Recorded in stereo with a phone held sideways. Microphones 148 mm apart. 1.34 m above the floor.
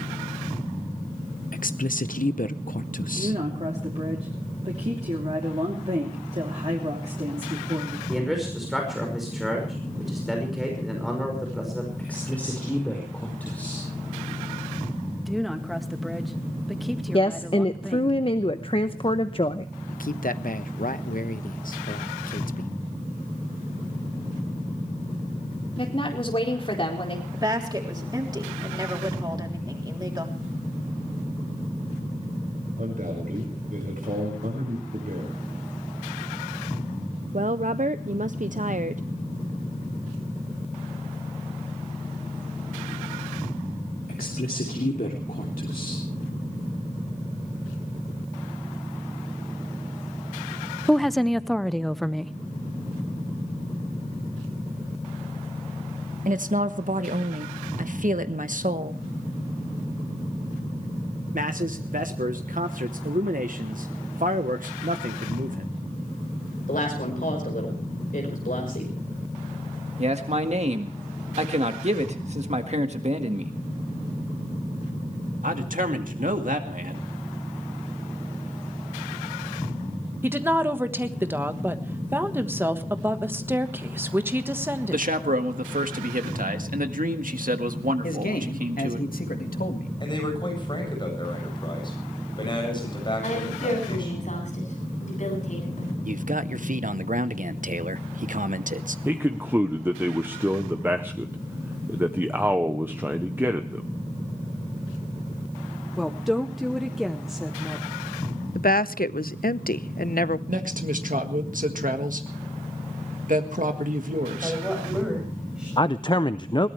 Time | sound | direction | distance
1.5 | a woman speaking | 70° left (ahead or behind) | 0.7 m
3.0 | a woman speaking | 50° right (ahead or behind) | 3 m
8.1 | a man speaking | centre (ahead or behind) | 5.5 m
12.0 | a woman speaking | 10° left (ahead or behind) | 5.5 m
15.1 | a woman speaking | centre (ahead or behind) | 2 m
17.1 | a woman speaking | 40° left (ahead or behind) | 0.7 m
19.9 | a man speaking | 70° left (ahead or behind) | 0.9 m
25.8 | a woman speaking | 40° left (ahead or behind) | 4.5 m
27.3 | a woman speaking | 30° right (ahead or behind) | 3.5 m
32.8 | a man speaking | 70° right (ahead or behind) | 5.5 m
37.3 | a woman speaking | 60° right (ahead or behind) | 0.5 m
44.1 | a woman speaking | 85° left | 3 m
50.9 | a woman speaking | centre (ahead or behind) | 0.7 m
56.2 | a woman speaking | 65° right (ahead or behind) | 1.0 m
61.3 | a man speaking | 70° right (ahead or behind) | 1.1 m
66.7 | a woman speaking | 70° left (ahead or behind) | 5 m
70.0 | a man speaking | 50° right (ahead or behind) | 1.8 m
75.4 | a man speaking | 70° right (ahead or behind) | 2.5 m
80.2 | a woman speaking | 15° right (ahead or behind) | 1.4 m
84.9 | a man speaking | 70° right (ahead or behind) | 1.5 m
88.0 | a man speaking | 80° left | 1.9 m
90.0 | a man speaking | 35° left (ahead or behind) | 7.5 m
93.2 | a woman speaking | 55° left (ahead or behind) | 9 m
96.0 | a man speaking | 60° right (ahead or behind) | 0.9 m
99.0 | a man speaking | 15° right (ahead or behind) | 0.8 m
106.0 | a woman speaking | 5° right (ahead or behind) | 0.9 m
108.5 | a woman speaking | 85° left | 0.7 m
110.5 | a man speaking | 65° right (ahead or behind) | 1.7 m
114.4 | a woman speaking | 5° right (ahead or behind) | 6.5 m
115.8 | a man speaking | 35° left (ahead or behind) | 0.5 m